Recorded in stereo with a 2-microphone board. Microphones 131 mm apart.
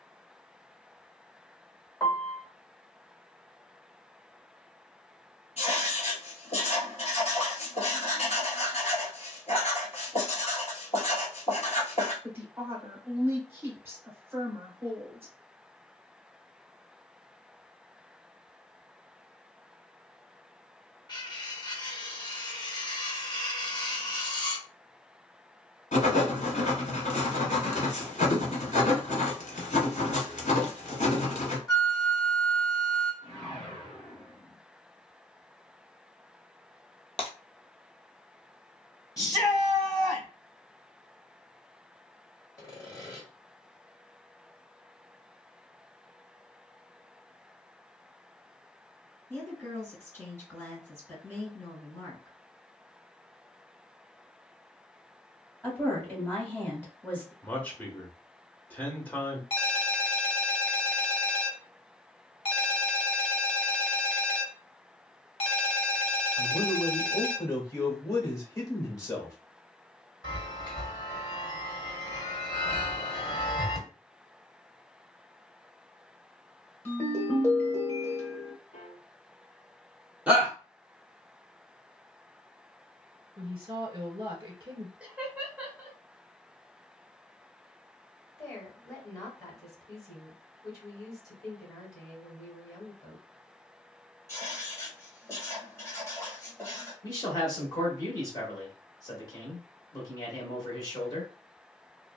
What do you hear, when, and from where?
2.0 s a piano: 10° left (ahead or behind), 1.0 m
5.6 s writing: 55° left (ahead or behind), 1.1 m
12.2 s a woman speaking: 15° right (ahead or behind), 1.2 m
21.1 s cutlery clinking: 35° left (ahead or behind), 0.5 m
25.9 s writing: 75° left (ahead or behind), 1.2 m
31.7 s a flute: 30° left (ahead or behind), 1.7 m
33.2 s a whoosh: 40° left (ahead or behind), 1.3 m
37.2 s breaking glass: 50° left (ahead or behind), 0.8 m
39.2 s a shout: 30° left (ahead or behind), 1.8 m
42.6 s sawing: 25° left (ahead or behind), 1.9 m
49.3 s a woman speaking: 20° left (ahead or behind), 1.6 m
55.6 s a woman speaking: 15° left (ahead or behind), 1.3 m
57.4 s a man speaking: 10° left (ahead or behind), 0.8 m
59.5 s a ringtone: 50° left (ahead or behind), 0.9 m
66.4 s a man speaking: 30° left (ahead or behind), 1.3 m
70.2 s a chime: 35° left (ahead or behind), 1.9 m
76.8 s a ringtone: 20° left (ahead or behind), 1.0 m
78.7 s a piano: 70° left (ahead or behind), 1.0 m
80.3 s a shout: 10° right (ahead or behind), 1.1 m
83.4 s a woman speaking: 30° right (ahead or behind), 1.5 m
85.0 s laughter: 10° right (ahead or behind), 0.9 m
88.4 s a woman speaking: 25° left (ahead or behind), 1.3 m
94.3 s writing: 20° left (ahead or behind), 1.0 m
97.0 s a man speaking: 30° left (ahead or behind), 1.1 m